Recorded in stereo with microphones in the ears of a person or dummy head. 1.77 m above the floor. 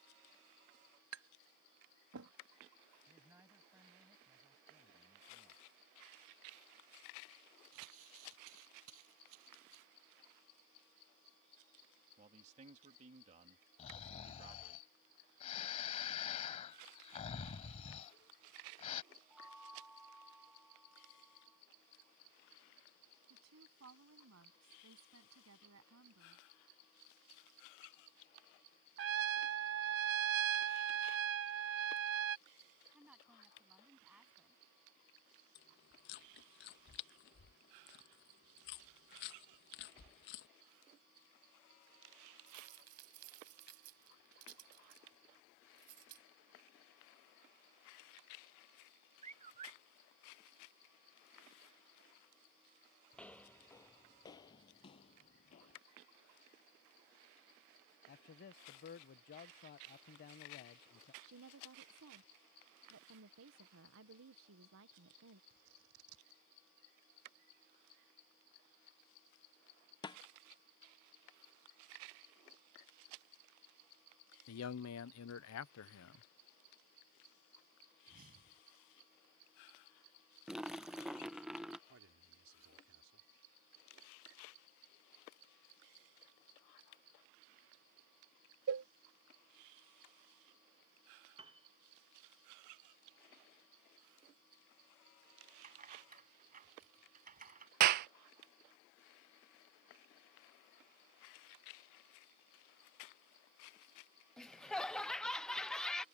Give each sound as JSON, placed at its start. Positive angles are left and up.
{"t": 1.1, "sound": "tapping", "side_deg": -80}
{"t": 3.1, "sound": "a man speaking", "side_deg": -15}
{"t": 7.7, "sound": "crumpling", "side_deg": -80}
{"t": 12.2, "sound": "a man speaking", "side_deg": -40}
{"t": 13.8, "sound": "snoring", "side_deg": 30}
{"t": 19.1, "sound": "a chime", "side_deg": -5}
{"t": 23.3, "sound": "a woman speaking", "side_deg": -75}
{"t": 29.0, "sound": "a trumpet", "side_deg": -55}
{"t": 32.9, "sound": "a woman speaking", "side_deg": -10}
{"t": 35.5, "sound": "chewing", "side_deg": 45}
{"t": 42.5, "sound": "keys jangling", "side_deg": -85}
{"t": 49.2, "sound": "a bird", "side_deg": -40}
{"t": 53.1, "sound": "footsteps", "side_deg": 5}
{"t": 58.1, "sound": "a man speaking", "side_deg": 40}
{"t": 61.2, "sound": "a woman speaking", "side_deg": -75}
{"t": 65.5, "sound": "scissors", "side_deg": -85}
{"t": 70.0, "sound": "a snare drum", "side_deg": 20}
{"t": 74.5, "sound": "a man speaking", "side_deg": 70}
{"t": 78.1, "sound": "a whoosh", "side_deg": -45}
{"t": 80.5, "sound": "a splash", "side_deg": -5}
{"t": 81.9, "sound": "a man speaking", "side_deg": -70}
{"t": 88.7, "sound": "a cowbell", "side_deg": -65}
{"t": 91.4, "sound": "a piano", "side_deg": -30}
{"t": 95.6, "sound": "keys jangling", "side_deg": -45}
{"t": 97.8, "sound": "a clap", "side_deg": -45}
{"t": 104.4, "sound": "laughter", "side_deg": 5}